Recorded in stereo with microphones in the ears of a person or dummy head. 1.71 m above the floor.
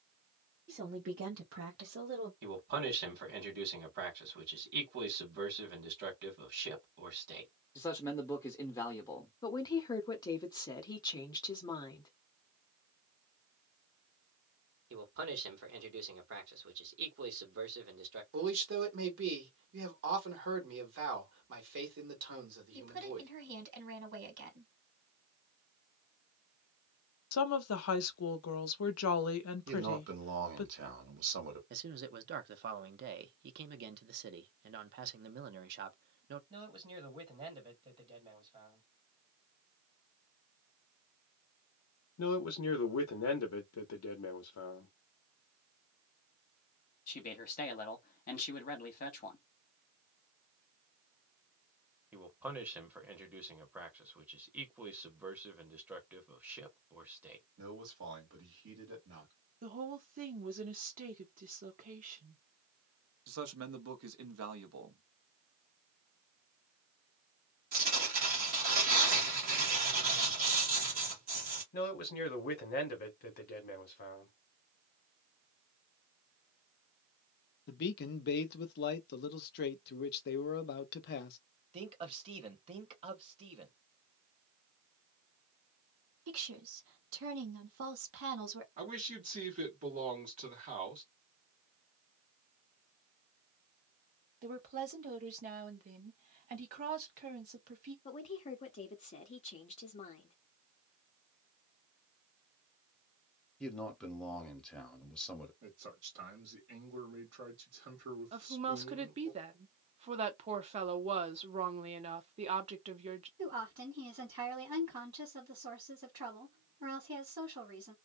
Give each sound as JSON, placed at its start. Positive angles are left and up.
{"t": 0.7, "sound": "a woman speaking", "side_deg": -15, "distance_m": 0.7}
{"t": 2.4, "sound": "a man speaking", "side_deg": -55, "distance_m": 1.3}
{"t": 7.8, "sound": "a man speaking", "side_deg": 15, "distance_m": 0.8}
{"t": 9.4, "sound": "a woman speaking", "side_deg": 25, "distance_m": 0.6}
{"t": 14.9, "sound": "a man speaking", "side_deg": -70, "distance_m": 1.2}
{"t": 18.3, "sound": "a man speaking", "side_deg": -60, "distance_m": 1.3}
{"t": 22.7, "sound": "a woman speaking", "side_deg": -65, "distance_m": 1.4}
{"t": 27.3, "sound": "a woman speaking", "side_deg": 85, "distance_m": 0.6}
{"t": 29.7, "sound": "a man speaking", "side_deg": -65, "distance_m": 1.3}
{"t": 31.7, "sound": "a man speaking", "side_deg": -55, "distance_m": 0.6}
{"t": 36.5, "sound": "a man speaking", "side_deg": -30, "distance_m": 1.0}
{"t": 42.2, "sound": "a man speaking", "side_deg": 90, "distance_m": 0.5}
{"t": 47.1, "sound": "a man speaking", "side_deg": 40, "distance_m": 0.9}
{"t": 52.1, "sound": "a man speaking", "side_deg": -10, "distance_m": 0.8}
{"t": 57.6, "sound": "a man speaking", "side_deg": -55, "distance_m": 1.3}
{"t": 59.6, "sound": "a woman speaking", "side_deg": -40, "distance_m": 0.7}
{"t": 63.3, "sound": "a man speaking", "side_deg": -75, "distance_m": 0.7}
{"t": 67.7, "sound": "tearing paper", "side_deg": -35, "distance_m": 0.9}
{"t": 71.7, "sound": "a man speaking", "side_deg": 50, "distance_m": 1.0}
{"t": 77.7, "sound": "a man speaking", "side_deg": 55, "distance_m": 0.5}
{"t": 81.7, "sound": "a man speaking", "side_deg": -30, "distance_m": 0.9}
{"t": 86.3, "sound": "a woman speaking", "side_deg": -70, "distance_m": 1.0}
{"t": 88.8, "sound": "a man speaking", "side_deg": -35, "distance_m": 1.3}
{"t": 94.4, "sound": "a woman speaking", "side_deg": -45, "distance_m": 0.8}
{"t": 98.0, "sound": "a woman speaking", "side_deg": 40, "distance_m": 0.7}
{"t": 103.6, "sound": "a man speaking", "side_deg": 10, "distance_m": 0.8}
{"t": 105.6, "sound": "a man speaking", "side_deg": -60, "distance_m": 1.1}
{"t": 108.3, "sound": "a woman speaking", "side_deg": -30, "distance_m": 0.5}
{"t": 113.4, "sound": "a woman speaking", "side_deg": -30, "distance_m": 1.3}